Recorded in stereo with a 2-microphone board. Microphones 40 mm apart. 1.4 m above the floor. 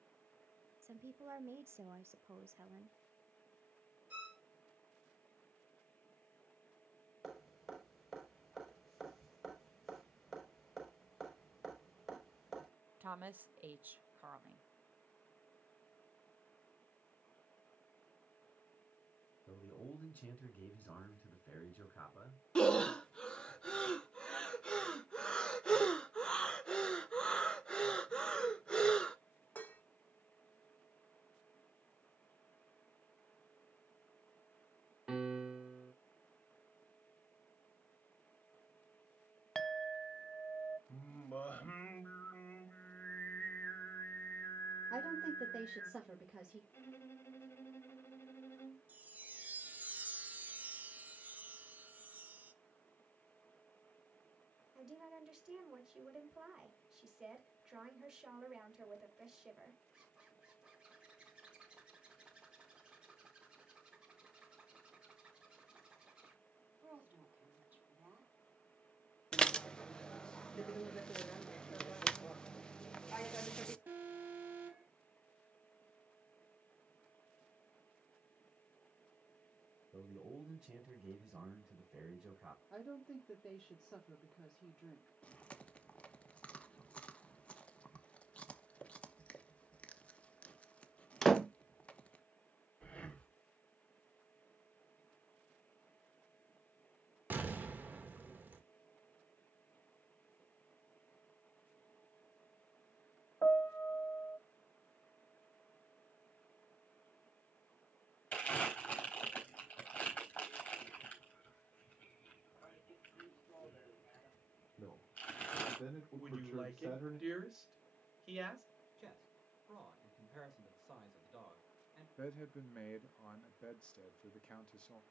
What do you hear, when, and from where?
0.8 s a woman speaking: 80° right, 0.8 m
4.1 s a violin: 40° right (ahead or behind), 5.5 m
7.2 s dripping: 5° left (ahead or behind), 5 m
13.0 s a woman speaking: 45° right (ahead or behind), 0.5 m
19.5 s a man speaking: 40° left (ahead or behind), 4 m
22.6 s breathing: 20° left (ahead or behind), 0.7 m
29.6 s dishes clattering: 40° left (ahead or behind), 1.1 m
35.1 s a piano: 15° right (ahead or behind), 1.6 m
39.5 s a clink: 10° left (ahead or behind), 0.5 m
40.9 s singing: 40° left (ahead or behind), 1.5 m
44.9 s a woman speaking: 10° right (ahead or behind), 2.5 m
46.7 s a violin: 85° left, 1.0 m
48.9 s a chime: 40° right (ahead or behind), 1.2 m
54.8 s a woman speaking: 20° right (ahead or behind), 3.5 m
59.9 s a zipper: 25° right (ahead or behind), 4.5 m
66.8 s a woman speaking: 45° right (ahead or behind), 4.5 m
69.3 s dishes clattering: 20° left (ahead or behind), 0.6 m
73.9 s an alarm: 40° right (ahead or behind), 5.5 m
79.9 s a man speaking: 15° right (ahead or behind), 4 m
82.7 s a woman speaking: 5° right (ahead or behind), 1.7 m
85.2 s chewing: 30° left (ahead or behind), 0.9 m
91.2 s a door slam: 10° left (ahead or behind), 1.1 m
92.8 s breathing: 30° left (ahead or behind), 1.4 m
97.3 s an explosion: 45° right (ahead or behind), 2 m
103.4 s a piano: 55° left (ahead or behind), 1.0 m
108.3 s crumpling: 35° left (ahead or behind), 4 m
114.8 s a man speaking: 10° right (ahead or behind), 2.5 m
116.2 s a woman speaking: 10° right (ahead or behind), 3 m
119.0 s a man speaking: 5° left (ahead or behind), 2.5 m
122.2 s a man speaking: 25° left (ahead or behind), 0.9 m